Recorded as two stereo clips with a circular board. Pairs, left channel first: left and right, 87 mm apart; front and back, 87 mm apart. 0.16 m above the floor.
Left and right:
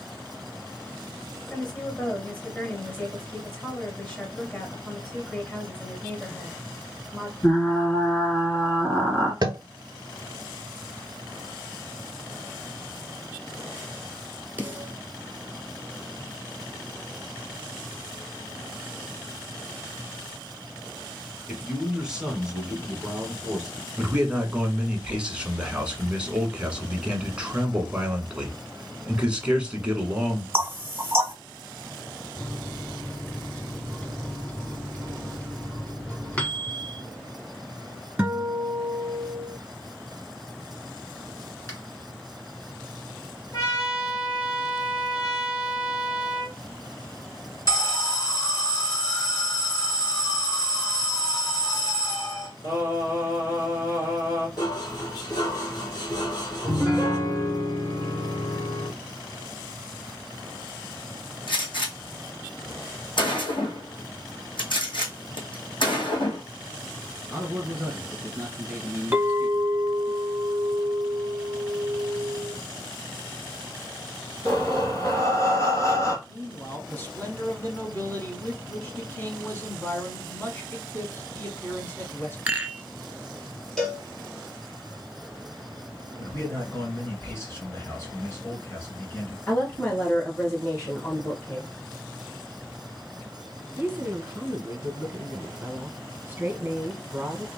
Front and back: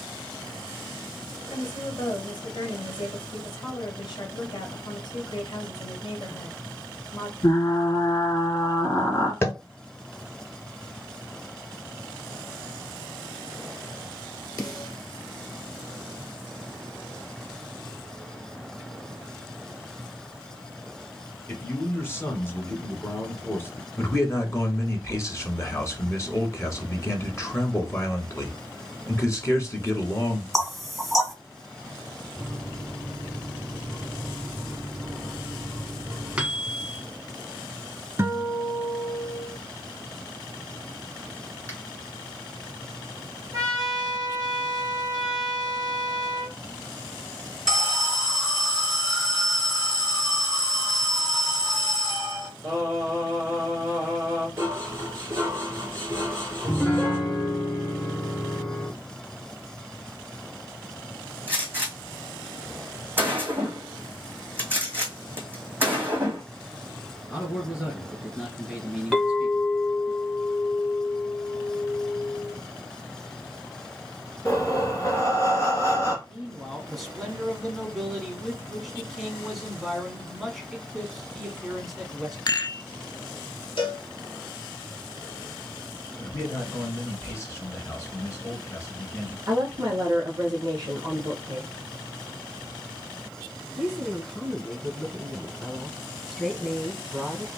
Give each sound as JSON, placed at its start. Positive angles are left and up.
{"t": 1.5, "sound": "a woman speaking", "azimuth_deg": 15, "distance_m": 2.5}
{"t": 7.4, "sound": "frying", "azimuth_deg": 25, "distance_m": 1.8}
{"t": 9.4, "sound": "tapping", "azimuth_deg": -60, "distance_m": 0.6}
{"t": 14.6, "sound": "a snare drum", "azimuth_deg": -30, "distance_m": 1.5}
{"t": 21.5, "sound": "a man speaking", "azimuth_deg": -20, "distance_m": 1.4}
{"t": 24.0, "sound": "a man speaking", "azimuth_deg": -25, "distance_m": 1.2}
{"t": 30.5, "sound": "knocking", "azimuth_deg": -90, "distance_m": 0.7}
{"t": 32.4, "sound": "a microwave", "azimuth_deg": 125, "distance_m": 0.8}
{"t": 38.2, "sound": "a guitar", "azimuth_deg": -150, "distance_m": 1.0}
{"t": 41.7, "sound": "a finger snap", "azimuth_deg": 45, "distance_m": 1.8}
{"t": 43.5, "sound": "a trumpet", "azimuth_deg": 130, "distance_m": 2.0}
{"t": 47.7, "sound": "an alarm", "azimuth_deg": 95, "distance_m": 2.5}
{"t": 52.6, "sound": "singing", "azimuth_deg": 125, "distance_m": 2.0}
{"t": 54.6, "sound": "dishes clattering", "azimuth_deg": 120, "distance_m": 1.7}
{"t": 56.6, "sound": "a piano", "azimuth_deg": 70, "distance_m": 2.0}
{"t": 61.5, "sound": "a gunshot", "azimuth_deg": 110, "distance_m": 1.8}
{"t": 67.3, "sound": "a man speaking", "azimuth_deg": -110, "distance_m": 1.7}
{"t": 69.1, "sound": "a clink", "azimuth_deg": -85, "distance_m": 0.9}
{"t": 74.5, "sound": "breathing", "azimuth_deg": 45, "distance_m": 1.5}
{"t": 76.3, "sound": "a man speaking", "azimuth_deg": 95, "distance_m": 1.2}
{"t": 82.5, "sound": "a rattle", "azimuth_deg": -25, "distance_m": 0.5}
{"t": 83.8, "sound": "a cowbell", "azimuth_deg": 5, "distance_m": 1.6}
{"t": 86.2, "sound": "a man speaking", "azimuth_deg": 40, "distance_m": 2.0}
{"t": 89.5, "sound": "a woman speaking", "azimuth_deg": 145, "distance_m": 1.9}
{"t": 93.8, "sound": "a woman speaking", "azimuth_deg": -90, "distance_m": 1.1}